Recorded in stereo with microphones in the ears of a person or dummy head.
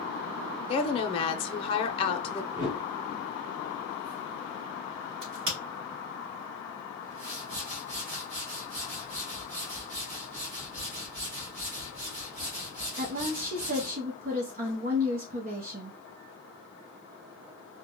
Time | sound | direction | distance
0.7 | a woman speaking | 30° left (ahead or behind) | 0.5 m
2.5 | a whoosh | 5° left (ahead or behind) | 2 m
5.2 | a crack | 45° right (ahead or behind) | 1.5 m
7.0 | a whoosh | 40° right (ahead or behind) | 1.6 m
13.0 | a woman speaking | 45° right (ahead or behind) | 0.7 m